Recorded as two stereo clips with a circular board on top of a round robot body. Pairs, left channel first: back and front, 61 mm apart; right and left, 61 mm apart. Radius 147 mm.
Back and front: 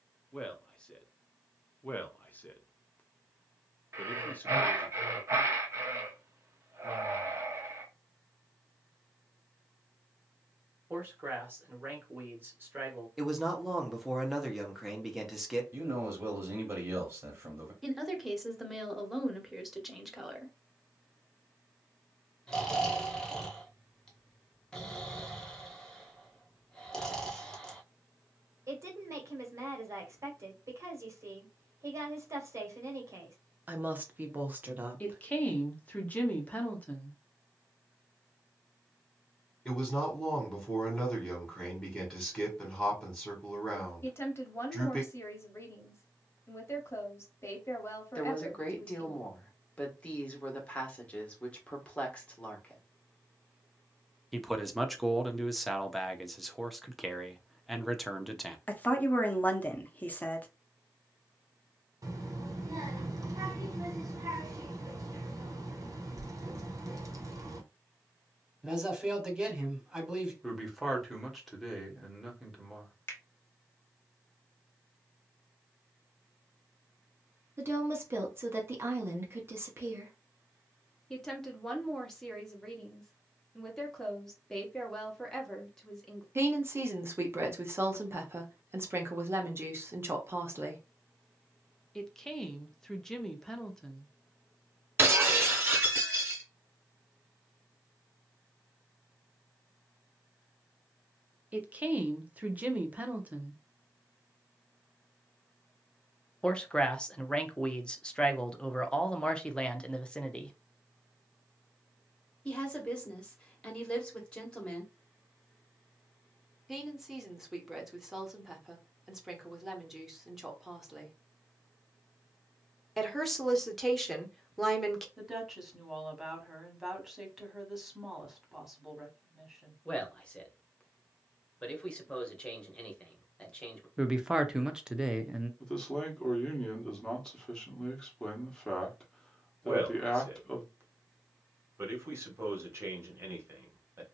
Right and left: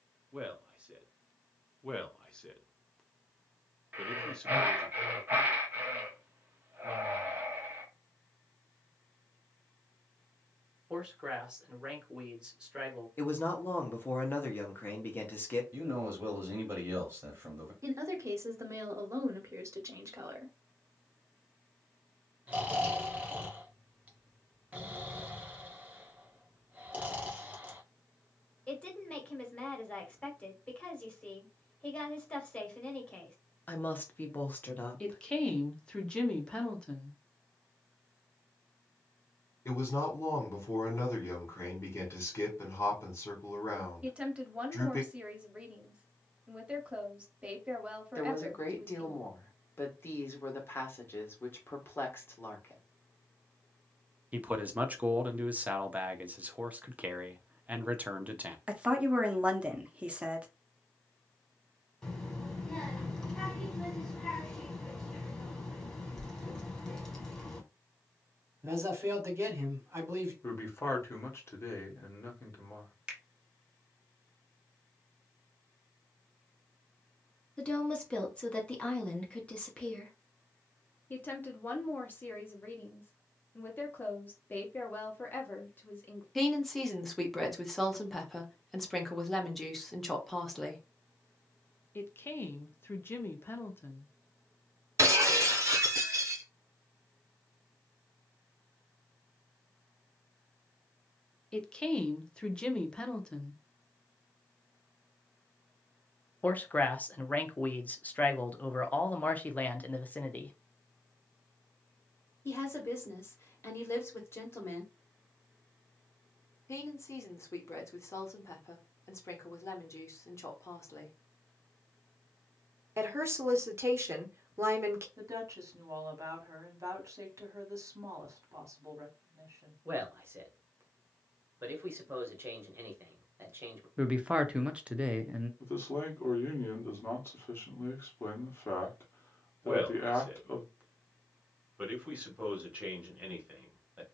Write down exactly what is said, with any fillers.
Well, I said. Well, I said. But if we suppose... Hoarse grass and rank weeds straggled. It was not long before another young crane began to skip. You know as well as anybody else that from the... In other cases, the male alone appears to change color. It didn't make him as mad as I expected, because, you see, he got his stuff safe in any case. I must be bolstered up. It came through Jimmy Pendleton. It was not long before another young crane began to skip and hop and circle around. He attempted one Drooping. more series of readings, and with their clothes bade farewell forever. There was a great deal more, but these were the passages which perplexed Larkin. He put as much gold into his saddlebag as his horse could carry, and returned to town. I thought you were in London, he said. And as I failed to get him, I believe... It would be far too much today and nothing tomorrow. The dome was built so that the island could disappear. He attempted one more series of readings, and with their clothes bade farewell forever to his English. Clean and season the sweetbreads with salt and pepper, and sprinkle with lemon juice and chopped parsley. It came through Jimmy Pendleton. It came through Jimmy Pendleton. Hoarse grass and rank weeds straggled over all the marshy land in the vicinity. He has a business, and he lives with gentlemen. Clean and season the sweetbreads with salt and pepper, and sprinkle with lemon juice and chopped parsley. At her solicitation, Lyman... The Duchess knew all about her and vouchsafed to her the smallest possible recognition. Well, I said. But if we suppose a change in anything, that change would be far too much today, and... But this link or union does not sufficiently explain the fact that well, the act of... But if we suppose a change in anything,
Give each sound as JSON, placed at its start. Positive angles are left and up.
{"t": 0.3, "sound": "a man speaking", "azimuth_deg": 130, "distance_m": 1.1}
{"t": 1.8, "sound": "a man speaking", "azimuth_deg": -155, "distance_m": 0.9}
{"t": 3.9, "sound": "breathing", "azimuth_deg": 35, "distance_m": 1.0}
{"t": 10.9, "sound": "a man speaking", "azimuth_deg": 25, "distance_m": 1.6}
{"t": 13.2, "sound": "a man speaking", "azimuth_deg": -85, "distance_m": 1.3}
{"t": 15.7, "sound": "a man speaking", "azimuth_deg": 45, "distance_m": 1.4}
{"t": 17.8, "sound": "a woman speaking", "azimuth_deg": 85, "distance_m": 1.2}
{"t": 22.5, "sound": "snoring", "azimuth_deg": 115, "distance_m": 1.3}
{"t": 28.7, "sound": "a woman speaking", "azimuth_deg": -25, "distance_m": 1.7}
{"t": 33.7, "sound": "a woman speaking", "azimuth_deg": -45, "distance_m": 1.1}
{"t": 35.0, "sound": "a woman speaking", "azimuth_deg": -145, "distance_m": 1.3}
{"t": 39.6, "sound": "a man speaking", "azimuth_deg": -95, "distance_m": 2.0}
{"t": 44.0, "sound": "a woman speaking", "azimuth_deg": 155, "distance_m": 1.5}
{"t": 48.1, "sound": "a woman speaking", "azimuth_deg": -120, "distance_m": 1.5}
{"t": 54.3, "sound": "a man speaking", "azimuth_deg": 95, "distance_m": 0.8}
{"t": 58.7, "sound": "a woman speaking", "azimuth_deg": 145, "distance_m": 1.0}
{"t": 62.0, "sound": "a child speaking", "azimuth_deg": -10, "distance_m": 1.7}
{"t": 68.6, "sound": "a man speaking", "azimuth_deg": 70, "distance_m": 1.8}
{"t": 70.4, "sound": "a man speaking", "azimuth_deg": -85, "distance_m": 1.7}
{"t": 73.1, "sound": "a finger snap", "azimuth_deg": 155, "distance_m": 1.5}
{"t": 77.6, "sound": "a woman speaking", "azimuth_deg": -25, "distance_m": 1.3}
{"t": 81.1, "sound": "a woman speaking", "azimuth_deg": -105, "distance_m": 1.5}
{"t": 86.3, "sound": "a woman speaking", "azimuth_deg": -5, "distance_m": 1.2}
{"t": 92.0, "sound": "a woman speaking", "azimuth_deg": -100, "distance_m": 0.9}
{"t": 95.0, "sound": "breaking glass", "azimuth_deg": 55, "distance_m": 1.1}
{"t": 101.5, "sound": "a woman speaking", "azimuth_deg": -30, "distance_m": 0.9}
{"t": 106.4, "sound": "a man speaking", "azimuth_deg": -120, "distance_m": 0.8}
{"t": 112.5, "sound": "a woman speaking", "azimuth_deg": -115, "distance_m": 1.7}
{"t": 116.7, "sound": "a woman speaking", "azimuth_deg": -85, "distance_m": 1.3}
{"t": 123.0, "sound": "a woman speaking", "azimuth_deg": 95, "distance_m": 1.1}
{"t": 125.2, "sound": "a woman speaking", "azimuth_deg": 85, "distance_m": 1.4}
{"t": 129.8, "sound": "a man speaking", "azimuth_deg": 115, "distance_m": 1.2}
{"t": 134.0, "sound": "a man speaking", "azimuth_deg": 60, "distance_m": 0.8}
{"t": 135.6, "sound": "a man speaking", "azimuth_deg": -105, "distance_m": 1.5}
{"t": 139.6, "sound": "a man speaking", "azimuth_deg": 30, "distance_m": 1.5}